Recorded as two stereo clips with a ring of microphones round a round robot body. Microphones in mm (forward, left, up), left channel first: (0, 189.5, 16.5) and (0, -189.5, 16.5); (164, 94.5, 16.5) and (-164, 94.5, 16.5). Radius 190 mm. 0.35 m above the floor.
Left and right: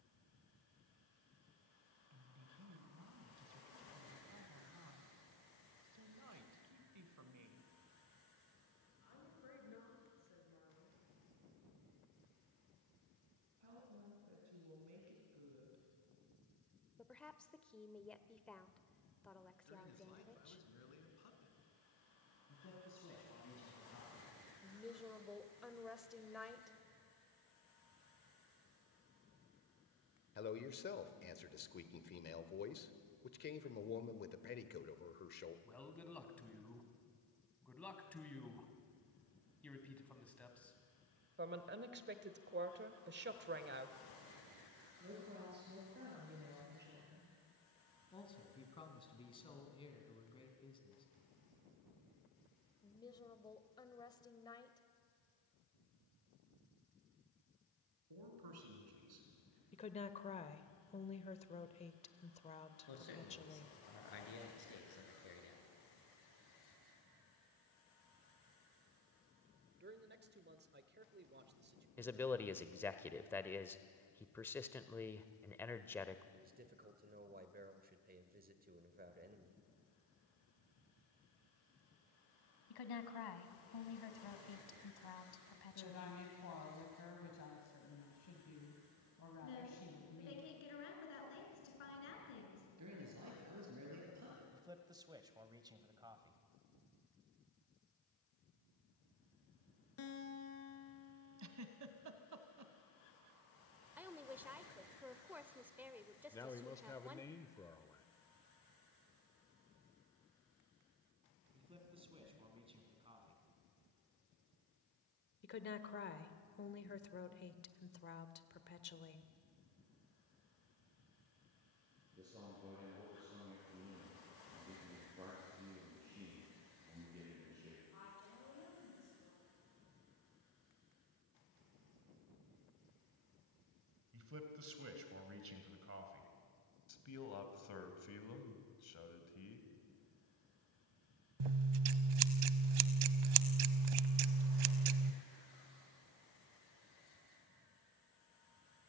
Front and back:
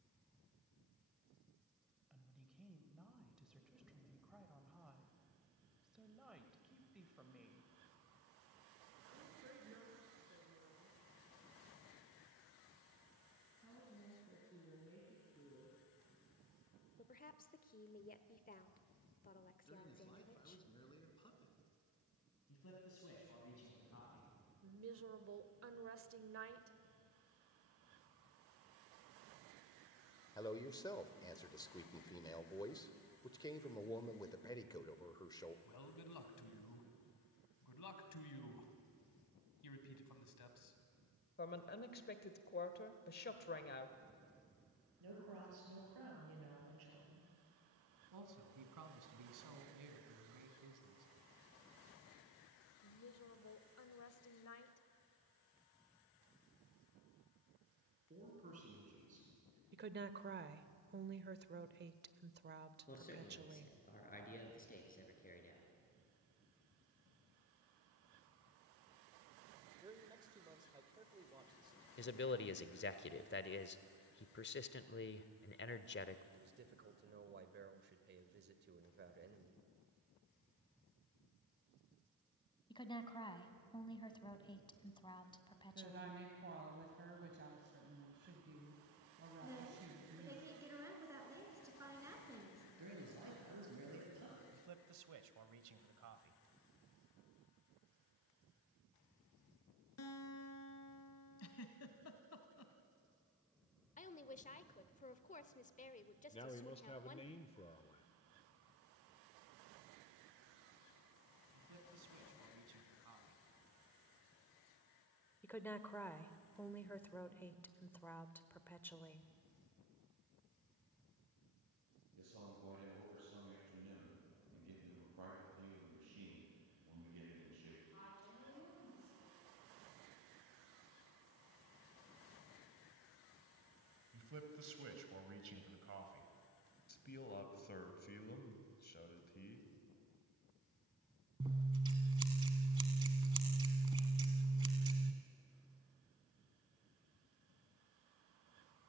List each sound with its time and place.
2.1 s a woman speaking: 95° right, 1.9 m
9.0 s a woman speaking: 125° left, 6.5 m
13.6 s a woman speaking: 80° right, 3.5 m
17.0 s a woman speaking: 5° left, 1.0 m
19.6 s a man speaking: 75° left, 4 m
22.5 s a man speaking: 40° left, 3.5 m
24.6 s a woman speaking: straight behind, 1.4 m
30.4 s a man speaking: 65° left, 1.3 m
35.6 s a man speaking: 5° left, 2.5 m
41.4 s a woman speaking: 45° right, 1.3 m
45.0 s a woman speaking: 155° right, 7.5 m
48.1 s a man speaking: 165° left, 3.5 m
52.8 s a woman speaking: 15° left, 1.4 m
58.1 s a man speaking: 110° right, 4.5 m
59.7 s a woman speaking: 150° left, 1.1 m
62.9 s a man speaking: 65° left, 5 m
69.8 s a man speaking: 115° right, 1.2 m
72.0 s a man speaking: 10° left, 0.9 m
76.3 s a man speaking: 145° right, 1.3 m
82.7 s a woman speaking: 75° left, 2 m
85.8 s a woman speaking: 130° left, 2.5 m
89.4 s a woman speaking: 100° left, 5.5 m
92.8 s a man speaking: 135° right, 6.5 m
94.5 s a man speaking: 170° right, 1.5 m
100.0 s a guitar: 40° left, 2.5 m
101.4 s a giggle: 50° right, 1.3 m
104.0 s a woman speaking: 10° right, 0.9 m
106.3 s a man speaking: 25° left, 0.8 m
111.5 s a man speaking: 165° right, 3 m
115.4 s a woman speaking: 80° left, 1.2 m
122.2 s a man speaking: 160° right, 8 m
127.9 s a woman speaking: 40° left, 9 m
134.1 s a man speaking: 135° right, 2.5 m
136.9 s a man speaking: 55° left, 2.5 m
141.4 s scissors: 100° right, 0.6 m